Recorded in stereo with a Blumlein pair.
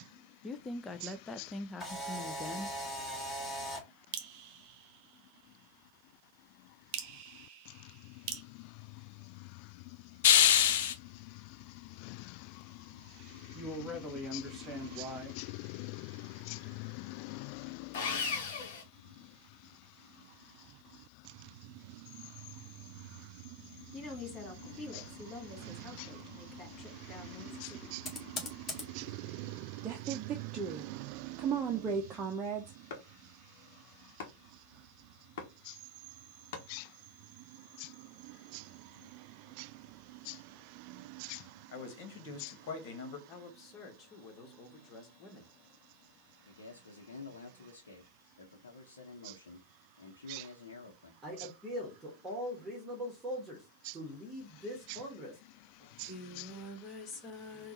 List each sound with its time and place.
0.4 s a woman speaking: 15° left, 0.6 m
1.8 s a camera shutter: 10° left, 2.5 m
4.1 s dripping: 45° right, 0.8 m
10.2 s a hiss: 55° left, 0.5 m
13.5 s a man speaking: 15° right, 2 m
17.9 s sawing: 50° left, 1.2 m
23.9 s a woman speaking: 25° left, 2.5 m
28.1 s typing on a keyboard: 20° left, 1.6 m
29.8 s a woman speaking: 25° right, 0.8 m
32.9 s chopping: 50° left, 1.2 m
41.7 s a man speaking: 50° left, 1.5 m
43.3 s a man speaking: 30° left, 1.5 m
46.5 s a man speaking: 70° left, 0.9 m
51.2 s a man speaking: 10° right, 1.7 m
55.8 s singing: 25° left, 1.7 m